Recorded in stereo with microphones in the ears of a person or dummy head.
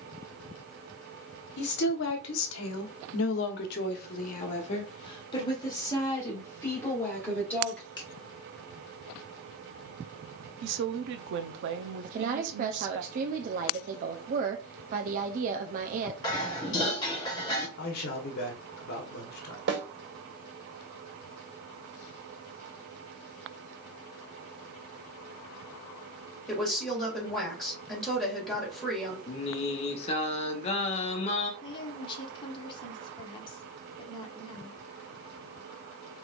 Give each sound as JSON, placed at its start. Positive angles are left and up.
{"t": 1.6, "sound": "a woman speaking", "side_deg": 60, "distance_m": 1.3}
{"t": 8.0, "sound": "a finger snap", "side_deg": 25, "distance_m": 1.2}
{"t": 10.6, "sound": "a woman speaking", "side_deg": -65, "distance_m": 0.6}
{"t": 12.0, "sound": "a woman speaking", "side_deg": -45, "distance_m": 0.5}
{"t": 16.2, "sound": "dishes clattering", "side_deg": 25, "distance_m": 2.5}
{"t": 17.8, "sound": "a man speaking", "side_deg": 55, "distance_m": 1.1}
{"t": 19.7, "sound": "a snare drum", "side_deg": -65, "distance_m": 1.5}
{"t": 26.5, "sound": "a woman speaking", "side_deg": 0, "distance_m": 2.5}
{"t": 29.3, "sound": "singing", "side_deg": 35, "distance_m": 1.0}
{"t": 31.6, "sound": "a woman speaking", "side_deg": 30, "distance_m": 1.4}